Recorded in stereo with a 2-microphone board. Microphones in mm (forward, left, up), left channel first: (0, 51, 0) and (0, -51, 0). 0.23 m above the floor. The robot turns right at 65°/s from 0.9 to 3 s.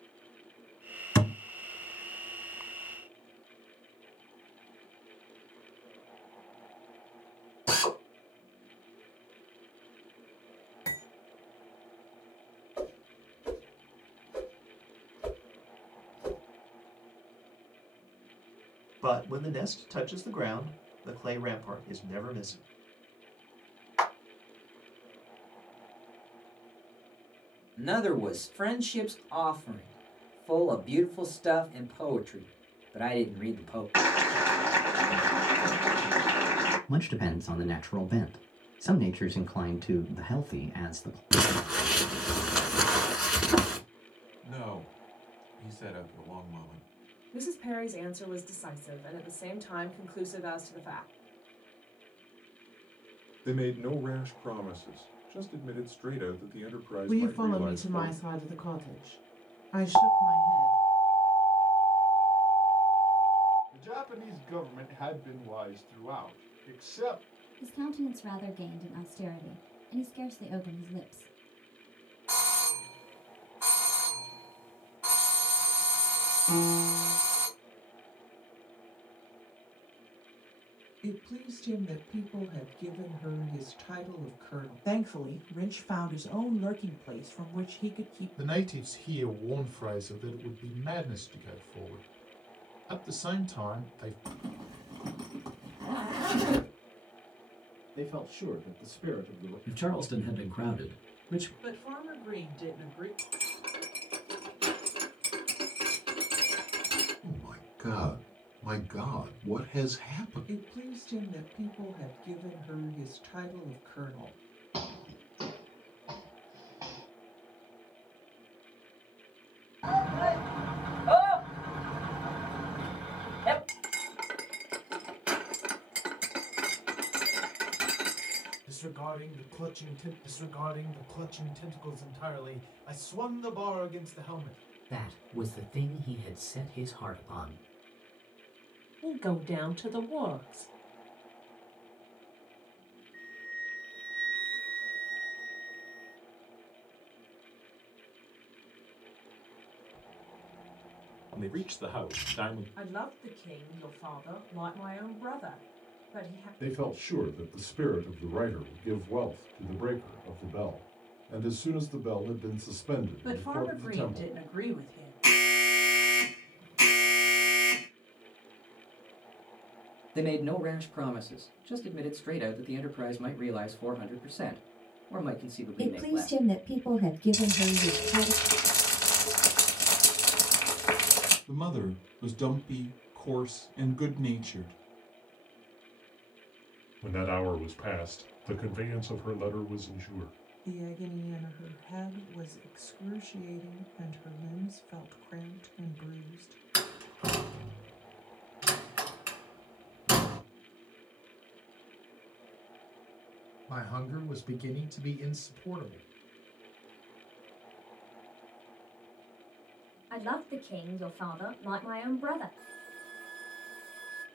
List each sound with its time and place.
1.1 s a thud: 35° left (ahead or behind), 1.0 m; by 1.3 s 45° left (ahead or behind), 1.0 m
7.7 s a drill: 15° left (ahead or behind), 1.2 m
10.9 s cutlery clinking: 30° left (ahead or behind), 0.6 m
12.8 s a whoosh: 10° right (ahead or behind), 1.2 m
19.0 s a man speaking: 30° right (ahead or behind), 1.4 m
24.0 s a clap: centre (ahead or behind), 1.1 m
27.8 s a man speaking: 5° left (ahead or behind), 0.9 m
33.9 s a clap: 20° right (ahead or behind), 1.0 m
36.9 s a man speaking: 30° left (ahead or behind), 1.2 m
41.3 s crumpling: 5° right (ahead or behind), 0.7 m
44.4 s a man speaking: 5° left (ahead or behind), 1.5 m
47.3 s a woman speaking: 15° left (ahead or behind), 1.1 m
53.5 s a man speaking: 20° right (ahead or behind), 1.1 m
57.1 s a woman speaking: 30° left (ahead or behind), 1.7 m
60.0 s an alarm: 35° left (ahead or behind), 0.8 m
63.7 s a man speaking: 10° right (ahead or behind), 1.4 m
67.6 s a woman speaking: 30° left (ahead or behind), 1.3 m
72.3 s a doorbell: 20° right (ahead or behind), 1.5 m
76.5 s a piano: 55° right (ahead or behind), 0.9 m
81.0 s a woman speaking: 5° right (ahead or behind), 1.1 m
84.8 s a woman speaking: 30° left (ahead or behind), 1.0 m
88.4 s a man speaking: 45° right (ahead or behind), 2 m
94.2 s a zipper: 35° right (ahead or behind), 1.7 m
98.0 s a man speaking: 30° right (ahead or behind), 1.5 m
99.7 s a man speaking: 25° left (ahead or behind), 1.7 m
101.6 s a woman speaking: 45° right (ahead or behind), 1.9 m
103.2 s cutlery clinking: 65° right (ahead or behind), 1.3 m
107.2 s a man speaking: 15° right (ahead or behind), 1.2 m
110.5 s a woman speaking: 15° right (ahead or behind), 1.0 m
114.7 s footsteps: 80° right, 1.5 m; by 117.1 s 25° right (ahead or behind), 0.9 m
119.8 s a shout: 10° right (ahead or behind), 1.2 m
123.7 s cutlery clinking: 10° right (ahead or behind), 0.5 m
128.7 s a man speaking: 25° left (ahead or behind), 1.5 m
130.2 s a man speaking: 40° right (ahead or behind), 2 m
134.9 s a man speaking: 5° left (ahead or behind), 1.0 m
139.0 s a woman speaking: 20° right (ahead or behind), 1.0 m
143.1 s a flute: 15° left (ahead or behind), 0.6 m
149.9 s writing: 5° right (ahead or behind), 1.0 m
151.3 s a man speaking: 15° right (ahead or behind), 1.1 m
152.8 s a man speaking: 5° left (ahead or behind), 1.5 m
156.6 s a man speaking: 15° right (ahead or behind), 1.3 m
163.2 s a woman speaking: 35° right (ahead or behind), 1.1 m
165.2 s an alarm: 25° right (ahead or behind), 2.5 m
170.2 s a man speaking: 15° right (ahead or behind), 1.8 m
175.8 s a woman speaking: 15° left (ahead or behind), 1.0 m
177.3 s frying: 30° left (ahead or behind), 0.9 m
181.5 s a man speaking: 45° right (ahead or behind), 2 m
187.0 s a man speaking: 10° left (ahead or behind), 1.3 m
190.7 s a woman speaking: 25° left (ahead or behind), 1.0 m
196.7 s a door slam: 25° right (ahead or behind), 1.7 m
203.7 s a man speaking: 30° left (ahead or behind), 1.1 m
210.1 s a man speaking: 25° right (ahead or behind), 1.3 m
212.6 s a flute: 15° right (ahead or behind), 1.9 m